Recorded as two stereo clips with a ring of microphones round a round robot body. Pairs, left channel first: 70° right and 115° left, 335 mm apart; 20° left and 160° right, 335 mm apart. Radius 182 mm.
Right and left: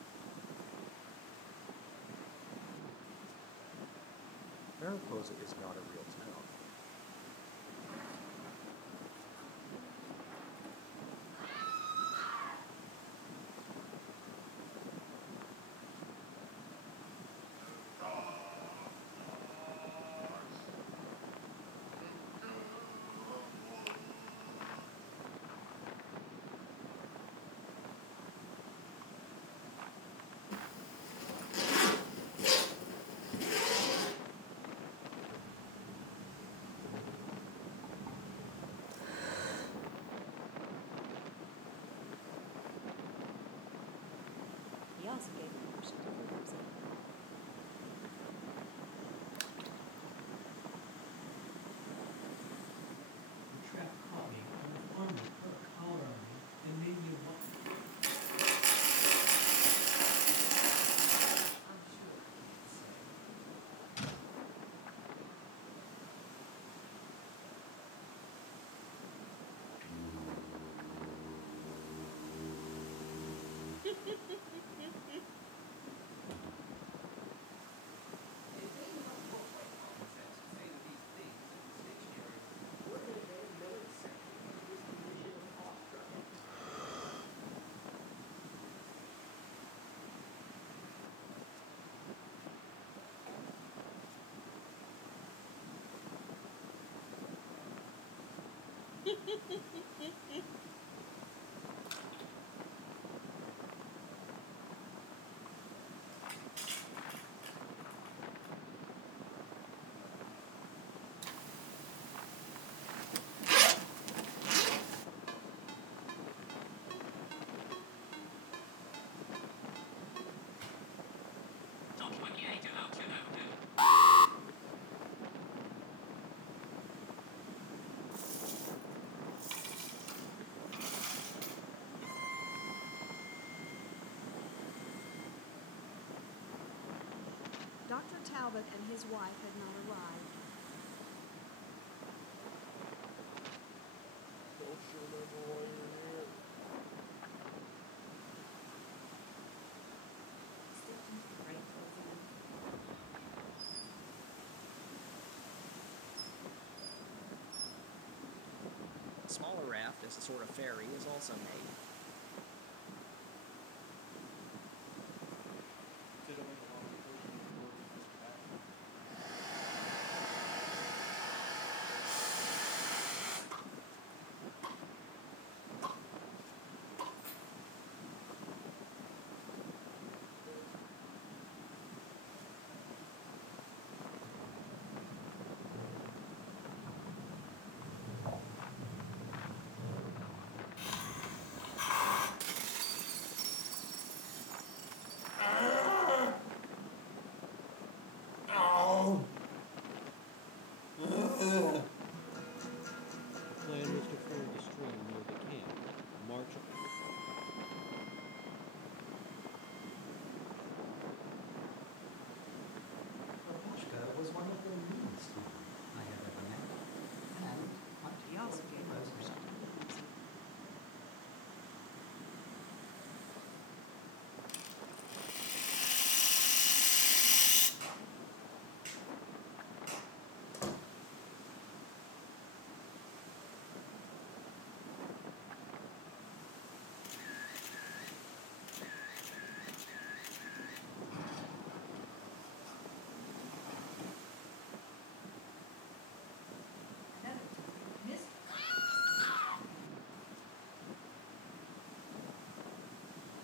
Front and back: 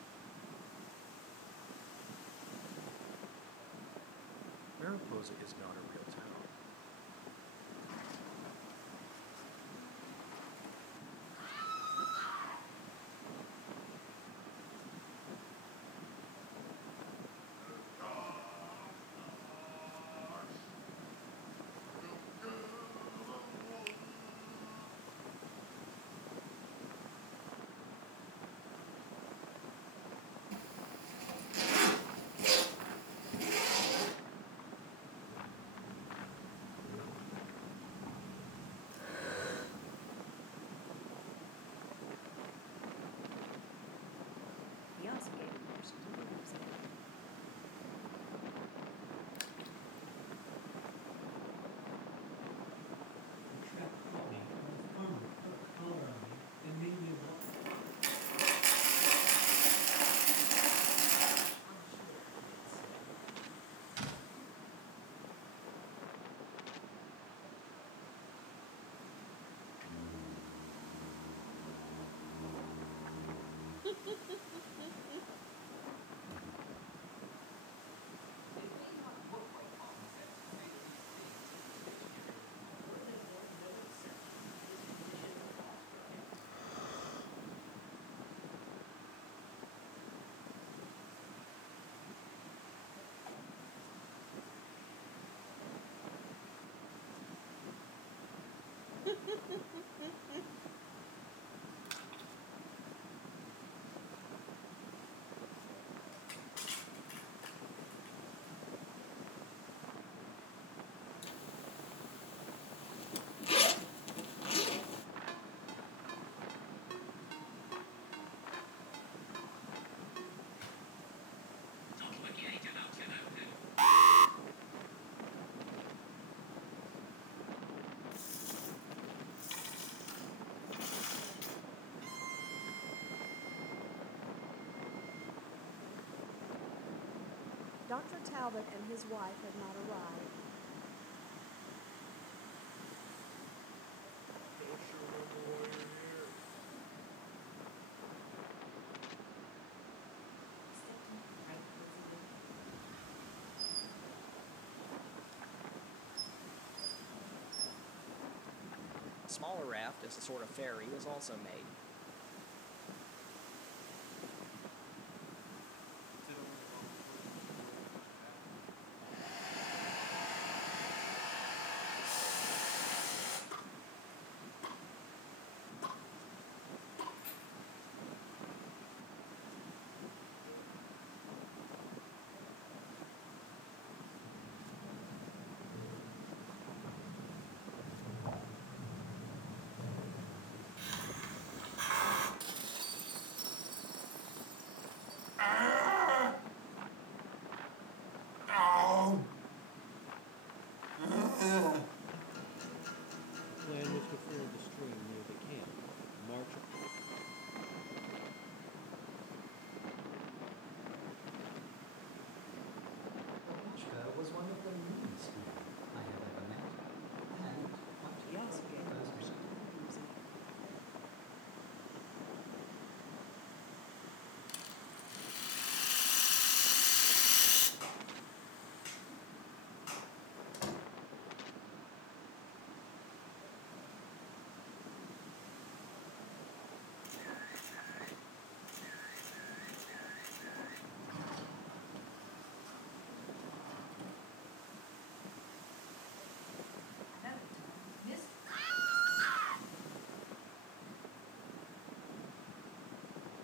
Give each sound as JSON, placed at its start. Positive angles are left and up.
{"t": 4.8, "sound": "a man speaking", "azimuth_deg": -145, "distance_m": 1.0}
{"t": 7.7, "sound": "a sliding door", "azimuth_deg": 30, "distance_m": 0.8}
{"t": 11.3, "sound": "a scream", "azimuth_deg": 100, "distance_m": 4.0}
{"t": 17.6, "sound": "singing", "azimuth_deg": 110, "distance_m": 3.0}
{"t": 23.9, "sound": "a finger snap", "azimuth_deg": 170, "distance_m": 0.8}
{"t": 30.5, "sound": "a zipper", "azimuth_deg": -120, "distance_m": 3.5}
{"t": 35.3, "sound": "breathing", "azimuth_deg": 95, "distance_m": 7.0}
{"t": 38.9, "sound": "breathing", "azimuth_deg": 110, "distance_m": 3.5}
{"t": 45.0, "sound": "a woman speaking", "azimuth_deg": 55, "distance_m": 1.2}
{"t": 49.4, "sound": "a splash", "azimuth_deg": 80, "distance_m": 0.8}
{"t": 53.5, "sound": "a man speaking", "azimuth_deg": 75, "distance_m": 7.5}
{"t": 57.4, "sound": "a dropped coin", "azimuth_deg": 160, "distance_m": 3.5}
{"t": 61.6, "sound": "a woman speaking", "azimuth_deg": 65, "distance_m": 6.5}
{"t": 64.0, "sound": "a door slam", "azimuth_deg": -135, "distance_m": 4.0}
{"t": 69.8, "sound": "singing", "azimuth_deg": -10, "distance_m": 3.5}
{"t": 73.8, "sound": "laughter", "azimuth_deg": 140, "distance_m": 0.7}
{"t": 76.3, "sound": "a cupboard door", "azimuth_deg": 120, "distance_m": 1.2}
{"t": 78.6, "sound": "a man speaking", "azimuth_deg": 50, "distance_m": 7.0}
{"t": 82.8, "sound": "a man speaking", "azimuth_deg": 15, "distance_m": 3.0}
{"t": 86.3, "sound": "breathing", "azimuth_deg": 25, "distance_m": 3.0}
{"t": 93.3, "sound": "tapping", "azimuth_deg": 45, "distance_m": 4.5}
{"t": 99.0, "sound": "laughter", "azimuth_deg": -95, "distance_m": 0.5}
{"t": 101.8, "sound": "a splash", "azimuth_deg": -145, "distance_m": 3.5}
{"t": 106.1, "sound": "crushing", "azimuth_deg": 45, "distance_m": 5.5}
{"t": 111.2, "sound": "a zipper", "azimuth_deg": 95, "distance_m": 0.7}
{"t": 115.3, "sound": "a ringtone", "azimuth_deg": 155, "distance_m": 1.6}
{"t": 120.5, "sound": "a gunshot", "azimuth_deg": 85, "distance_m": 8.5}
{"t": 122.0, "sound": "whispering", "azimuth_deg": -40, "distance_m": 2.0}
{"t": 123.8, "sound": "an alarm", "azimuth_deg": -120, "distance_m": 0.7}
{"t": 128.1, "sound": "a dropped coin", "azimuth_deg": 70, "distance_m": 9.5}
{"t": 132.0, "sound": "a violin", "azimuth_deg": -165, "distance_m": 3.0}
{"t": 137.9, "sound": "a woman speaking", "azimuth_deg": -80, "distance_m": 0.8}
{"t": 144.6, "sound": "a man speaking", "azimuth_deg": -140, "distance_m": 0.9}
{"t": 150.7, "sound": "a woman speaking", "azimuth_deg": -5, "distance_m": 2.0}
{"t": 152.5, "sound": "a squeak", "azimuth_deg": 180, "distance_m": 1.1}
{"t": 159.2, "sound": "a man speaking", "azimuth_deg": 110, "distance_m": 0.6}
{"t": 166.2, "sound": "a man speaking", "azimuth_deg": 0, "distance_m": 2.0}
{"t": 169.0, "sound": "a hair dryer", "azimuth_deg": 35, "distance_m": 4.5}
{"t": 172.0, "sound": "boiling", "azimuth_deg": 25, "distance_m": 3.5}
{"t": 173.5, "sound": "a pop", "azimuth_deg": 75, "distance_m": 9.0}
{"t": 177.2, "sound": "keys jangling", "azimuth_deg": 15, "distance_m": 5.5}
{"t": 180.4, "sound": "a cowbell", "azimuth_deg": 30, "distance_m": 7.0}
{"t": 184.2, "sound": "breathing", "azimuth_deg": 70, "distance_m": 9.0}
{"t": 190.8, "sound": "a hiss", "azimuth_deg": -100, "distance_m": 2.5}
{"t": 192.4, "sound": "dishes clattering", "azimuth_deg": 130, "distance_m": 0.6}
{"t": 195.4, "sound": "a shout", "azimuth_deg": -140, "distance_m": 2.5}
{"t": 202.1, "sound": "a guitar", "azimuth_deg": 15, "distance_m": 3.5}
{"t": 203.5, "sound": "a man speaking", "azimuth_deg": -20, "distance_m": 0.7}
{"t": 206.7, "sound": "a violin", "azimuth_deg": 15, "distance_m": 3.0}
{"t": 213.4, "sound": "a man speaking", "azimuth_deg": -110, "distance_m": 3.0}
{"t": 218.3, "sound": "a woman speaking", "azimuth_deg": -40, "distance_m": 1.4}
{"t": 224.5, "sound": "a rattle", "azimuth_deg": -5, "distance_m": 1.2}
{"t": 227.8, "sound": "a clap", "azimuth_deg": 45, "distance_m": 7.5}
{"t": 230.5, "sound": "a door slam", "azimuth_deg": 15, "distance_m": 2.5}
{"t": 237.0, "sound": "a camera shutter", "azimuth_deg": -75, "distance_m": 2.5}
{"t": 240.9, "sound": "a sliding door", "azimuth_deg": -105, "distance_m": 5.0}
{"t": 247.1, "sound": "a woman speaking", "azimuth_deg": 5, "distance_m": 6.5}
{"t": 248.5, "sound": "a scream", "azimuth_deg": -135, "distance_m": 1.0}